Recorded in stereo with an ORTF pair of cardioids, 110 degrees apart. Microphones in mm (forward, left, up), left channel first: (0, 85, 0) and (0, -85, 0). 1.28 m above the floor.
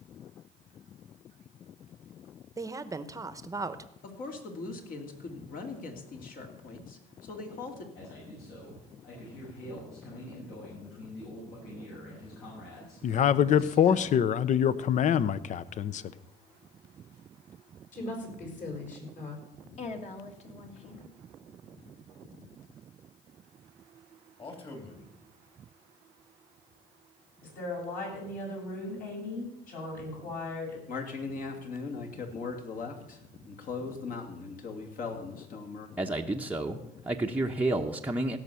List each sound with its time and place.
2.6 s a woman speaking: 20° right, 0.9 m
4.0 s a woman speaking: 55° left, 2.5 m
8.0 s a man speaking: 65° left, 6.5 m
13.0 s a man speaking: 45° left, 0.6 m
17.9 s a woman speaking: 50° left, 5.5 m
19.8 s a woman speaking: 40° left, 2 m
24.4 s a man speaking: 35° left, 3.5 m
27.4 s a woman speaking: 55° left, 8 m
30.9 s a man speaking: 55° left, 2.5 m
36.0 s a man speaking: 10° right, 0.8 m